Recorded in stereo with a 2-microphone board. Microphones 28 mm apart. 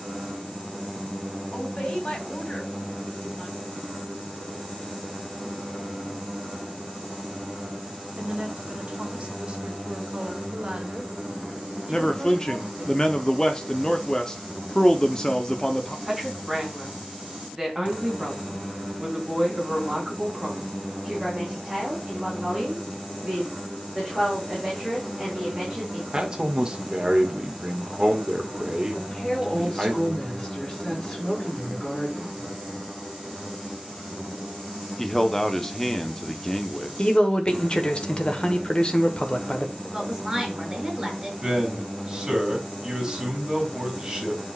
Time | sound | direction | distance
1.5 | a woman speaking | 40° left (ahead or behind) | 3.5 m
8.2 | a woman speaking | 40° right (ahead or behind) | 2.5 m
11.9 | a man speaking | 25° left (ahead or behind) | 0.8 m
16.1 | a woman speaking | 10° right (ahead or behind) | 3.5 m
21.0 | a woman speaking | 15° right (ahead or behind) | 3.5 m
26.1 | a man speaking | 30° right (ahead or behind) | 1.5 m
28.9 | a woman speaking | 15° left (ahead or behind) | 5.5 m
35.0 | a man speaking | 15° left (ahead or behind) | 0.9 m
37.0 | a man speaking | 35° left (ahead or behind) | 1.3 m
39.8 | a woman speaking | 20° right (ahead or behind) | 5 m
41.4 | a man speaking | 25° right (ahead or behind) | 3.5 m